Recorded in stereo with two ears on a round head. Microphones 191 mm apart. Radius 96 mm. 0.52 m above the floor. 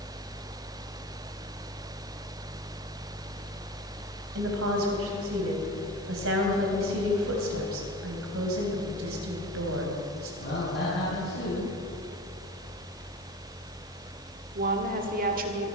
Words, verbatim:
In the pause which succeeded, the sound of receding footsteps and the closing of the distant door. Well, that happens too. One has the attribute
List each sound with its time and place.
4.3 s a woman speaking: 65° right (ahead or behind), 3 m
10.4 s a man speaking: 55° left (ahead or behind), 6 m
14.6 s a woman speaking: 40° right (ahead or behind), 1.6 m